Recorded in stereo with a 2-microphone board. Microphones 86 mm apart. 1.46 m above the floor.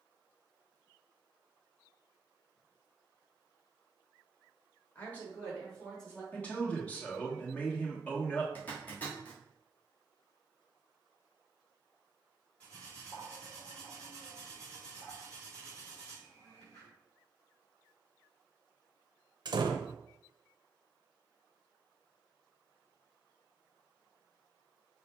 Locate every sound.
5.0 s a woman speaking: 20° left (ahead or behind), 1.8 m; by 6.2 s 5° left (ahead or behind), 3 m
6.3 s a man speaking: 15° left (ahead or behind), 1.3 m
8.6 s a zipper: 20° left (ahead or behind), 1.3 m
12.6 s cutlery clinking: 10° left (ahead or behind), 2.5 m
19.4 s a door slam: 55° right (ahead or behind), 0.7 m